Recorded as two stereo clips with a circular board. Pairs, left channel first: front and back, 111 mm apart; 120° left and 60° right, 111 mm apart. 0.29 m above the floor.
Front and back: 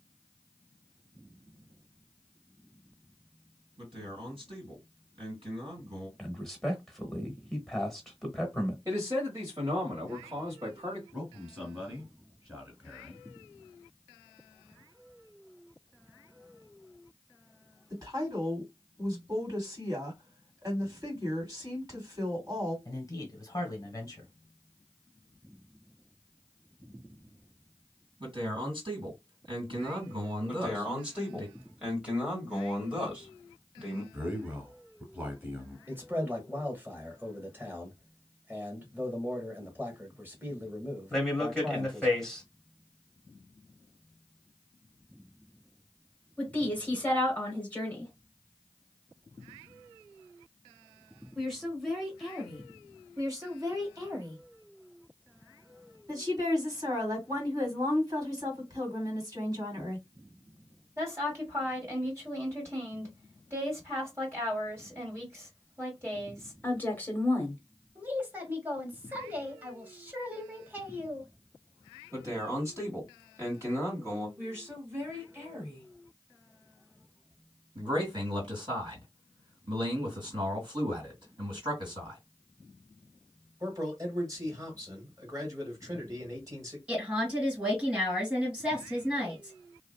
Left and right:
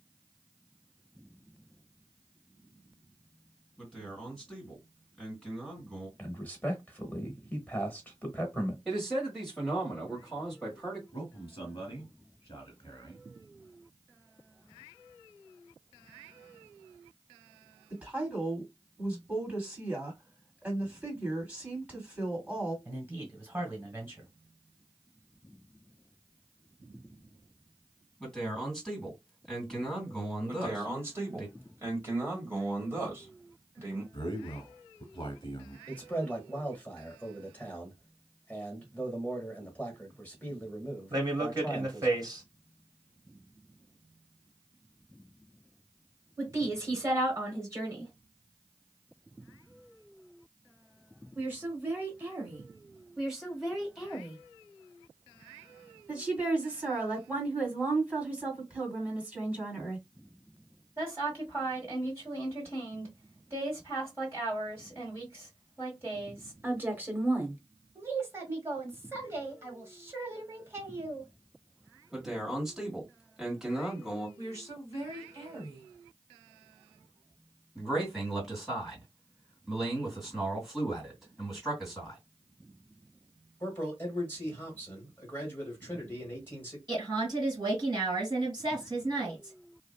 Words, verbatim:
But they are unstable and cannot go. And respectfully, he passed the peppermint. It is said that these phenomena were caused by particles. Rope him, somebody, shouted Perry. The title was Boadicea, and the figure seemed to fill all. And indeed, it was hardly an adventure. But they are unstable and cannot go on thus. But they are unstable and cannot go on thus. They... Very well, replied the young man. It spread like wildfire over the town, and though the mortar and the placard were speedily removed... Let me look it in the face. With these, he set out on his journey. We are so very airy. We are so very airy. That she bears a sorrow like one who has long felt herself a pilgrim and a stranger on earth. Thus occupied and mutually entertained, days passed like hours, and weeks like days. Objection one. Please let me go, and someday I will surely repay you. But they are unstable, and cannot go on. We are so very airy. The gray thing leapt aside. Maling with a snarl flew at it, and was struck aside. Corporal Edward C. Hobson, a graduate of Trinity in eighteen sixty. It haunted his waking hours and obsessed his nights.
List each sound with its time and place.
3.8 s a man speaking: 155° right, 2 m
6.2 s a man speaking: 80° left, 0.9 m
8.8 s a man speaking: 160° right, 1.2 m
11.1 s a man speaking: 110° left, 1.1 m
17.9 s a woman speaking: 135° right, 2.5 m
22.9 s a man speaking: 5° right, 1.2 m
28.2 s a man speaking: 150° right, 2 m
30.5 s a man speaking: 105° right, 1.6 m
34.1 s a man speaking: 115° left, 1.2 m
35.9 s a man speaking: 160° left, 1.2 m
41.1 s a man speaking: 85° right, 1.2 m
46.4 s a woman speaking: 55° right, 1.4 m
51.4 s a woman speaking: 85° right, 1.0 m
53.2 s a woman speaking: 145° right, 1.4 m
56.1 s a woman speaking: 135° right, 2 m
61.0 s a woman speaking: 120° right, 2 m
66.6 s a woman speaking: 30° right, 0.9 m
68.0 s a woman speaking: 115° right, 1.3 m
72.1 s a man speaking: 145° right, 1.4 m
74.4 s a woman speaking: 115° right, 1.9 m
77.8 s a man speaking: 150° right, 2.5 m
83.6 s a man speaking: 170° left, 1.6 m
86.9 s a woman speaking: 105° right, 2 m